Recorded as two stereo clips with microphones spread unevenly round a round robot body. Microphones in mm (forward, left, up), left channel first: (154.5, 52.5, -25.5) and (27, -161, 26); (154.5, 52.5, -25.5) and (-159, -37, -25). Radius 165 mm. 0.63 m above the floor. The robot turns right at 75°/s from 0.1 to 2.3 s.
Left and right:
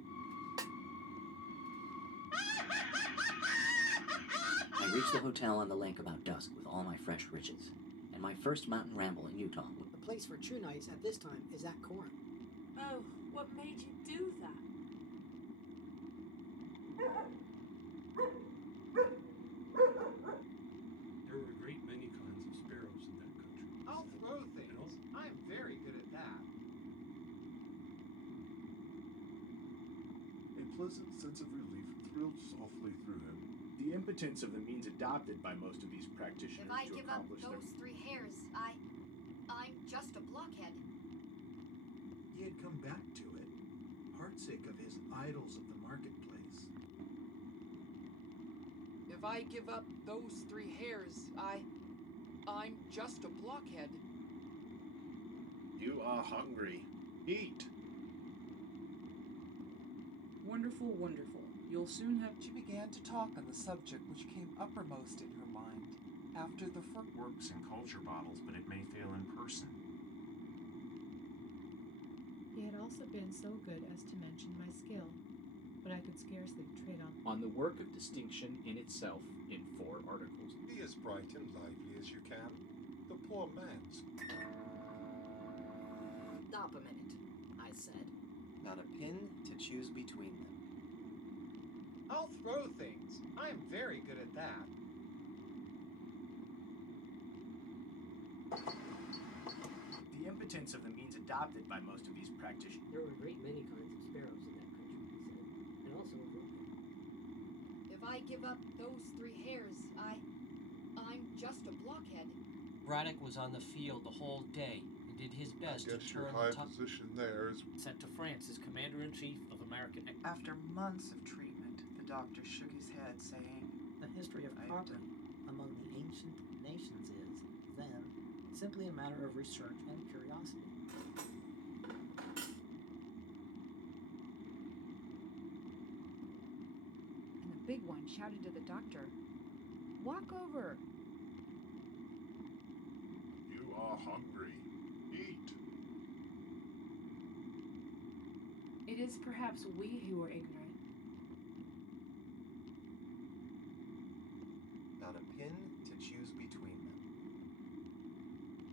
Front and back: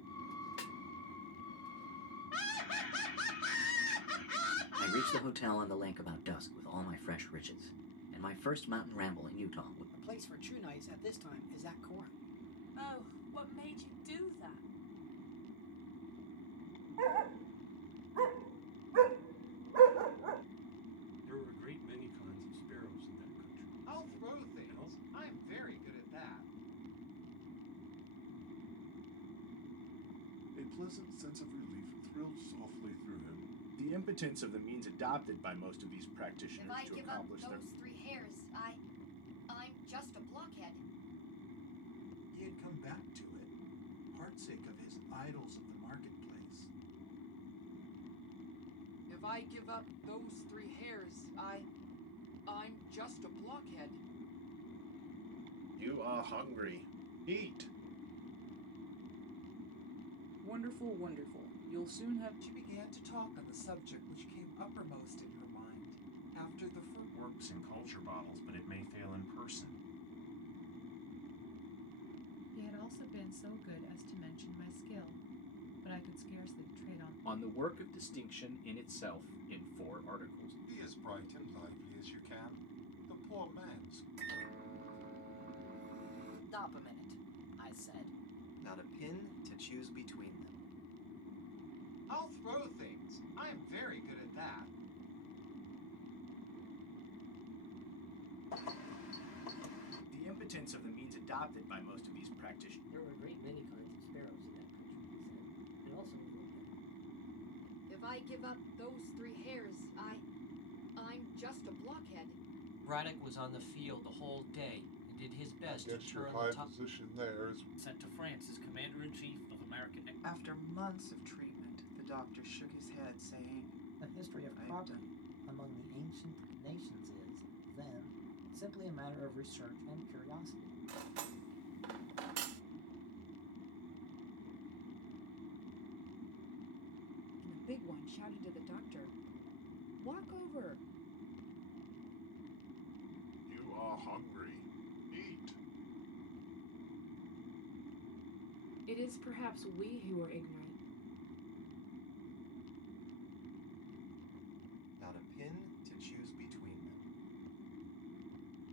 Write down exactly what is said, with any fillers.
I reached the hotel on the lake about dusk with all my fresh riches, and my first mountain ramble in Utah. The place for true nights at this time is at Corin. Oh, what made you do that? There were a great many kinds of sparrows in that country. I'll throw things. I'm very good at that. A pleasant sense of relief thrilled softly through him. The impotence of the means adopted by most of these practitioners to accomplish their... If I give up those three hairs, I... I'm just a blockhead. He had come back to it, heartsick of his idols of the marketplace. If I give up those three hairs, I... I'm just a blockhead. You are hungry. Eat. Wonderful, wonderful. You'll soon have... She began to talk on the subject which came uppermost in her mind. After the fur... Works in culture bottles, but it may fail in person. He had also been so good as to mention my skill, but I could scarcely trade on... On the work of distinction in itself in four articles. Be as bright and lively as you can. The poor man's... Stop a minute, I said. Not a pin to choose between them. I'll throw things. I'm very good at that. The impotence of the means adopted by most of these practitioners. There were a great many kinds of sparrows in that country, he said, and also a rook. If I give up those three hairs, I... I'm just a blockhead. Braddock was on the field the whole day and did his best to turn the top... position there is... Sent to France as Commander-in-Chief of American... After months of treatment, the doctor shook his head, saying... The history of property among the ancient nations is, then, simply a matter of research and curiosity. And the big one shouted to the doctor, "Walk over!" You are hungry. Eat. It is perhaps we who are ignorant. Not a pin to choose between them.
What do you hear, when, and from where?
0.6 s a snare drum: 40° right, 0.7 m; by 0.7 s 30° right, 0.7 m
2.3 s laughter: 40° left, 2.5 m
4.8 s a man speaking: 15° left, 1.1 m
9.9 s a man speaking: 5° right, 1.0 m
12.8 s a woman speaking: 20° left, 1.8 m
17.0 s a dog barking: 175° right, 0.6 m
21.3 s a man speaking: 35° left, 3 m
23.9 s a woman speaking: 35° left, 1.6 m
30.6 s a man speaking: 145° left, 1.2 m
33.8 s a man speaking: 170° left, 0.7 m
36.6 s a woman speaking: 40° left, 2.5 m
42.3 s a man speaking: 35° left, 1.8 m
49.1 s a woman speaking: 15° right, 1.2 m
55.8 s a man speaking: 155° right, 0.7 m
60.4 s a woman speaking: 95° right, 0.6 m
62.4 s a woman speaking: 25° right, 1.0 m
67.1 s a man speaking: 40° left, 3 m
72.5 s a woman speaking: straight ahead, 2 m
77.2 s a man speaking: 65° left, 0.9 m
80.7 s a man speaking: 40° left, 2.5 m
84.2 s a microwave: 140° left, 1.3 m
86.5 s a man speaking: 15° left, 1.6 m
88.6 s a man speaking: 15° left, 0.9 m
92.1 s a woman speaking: 45° left, 2.5 m
98.5 s keys jangling: 30° left, 1.9 m
100.1 s a man speaking: 45° left, 2 m
102.9 s a man speaking: 25° left, 1.7 m
107.9 s a woman speaking: 50° left, 1.3 m
112.9 s a man speaking: straight ahead, 1.6 m
115.7 s a man speaking: 100° right, 1.0 m
117.8 s a man speaking: 5° right, 1.6 m
120.2 s a woman speaking: 45° left, 2.5 m
124.0 s a man speaking: 90° right, 1.1 m
130.9 s cutlery clinking: straight behind, 0.5 m
137.4 s a woman speaking: 10° right, 0.5 m
143.5 s a man speaking: 45° left, 1.8 m
148.9 s a woman speaking: 35° left, 1.5 m
155.0 s a man speaking: 20° left, 2.5 m